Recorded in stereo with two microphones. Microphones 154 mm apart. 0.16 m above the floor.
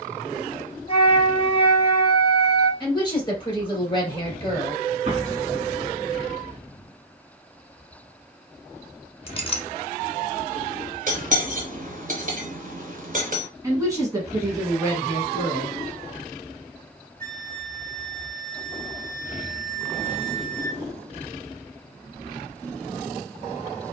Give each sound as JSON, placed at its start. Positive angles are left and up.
{"t": 0.9, "sound": "a flute", "side_deg": 35, "distance_m": 2.5}
{"t": 2.8, "sound": "a woman speaking", "side_deg": 25, "distance_m": 2.5}
{"t": 5.1, "sound": "an explosion", "side_deg": -40, "distance_m": 2.0}
{"t": 9.3, "sound": "a clink", "side_deg": 35, "distance_m": 0.8}
{"t": 11.1, "sound": "cutlery clinking", "side_deg": -55, "distance_m": 1.2}
{"t": 13.6, "sound": "a woman speaking", "side_deg": -20, "distance_m": 1.3}
{"t": 17.2, "sound": "a flute", "side_deg": -60, "distance_m": 0.9}